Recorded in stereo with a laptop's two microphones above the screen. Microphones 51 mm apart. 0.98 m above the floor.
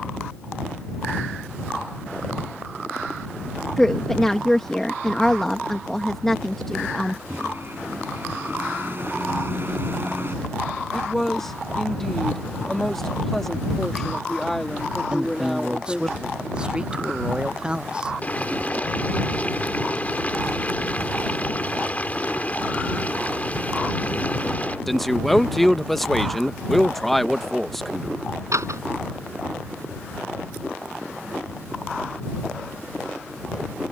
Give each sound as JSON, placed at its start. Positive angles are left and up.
{"t": 3.8, "sound": "a woman speaking", "side_deg": 10}
{"t": 7.3, "sound": "a microwave", "side_deg": -50}
{"t": 10.9, "sound": "a woman speaking", "side_deg": 5}
{"t": 15.1, "sound": "a man speaking", "side_deg": -20}
{"t": 18.2, "sound": "boiling", "side_deg": 35}
{"t": 24.9, "sound": "a man speaking", "side_deg": 5}
{"t": 28.5, "sound": "a door slam", "side_deg": -85}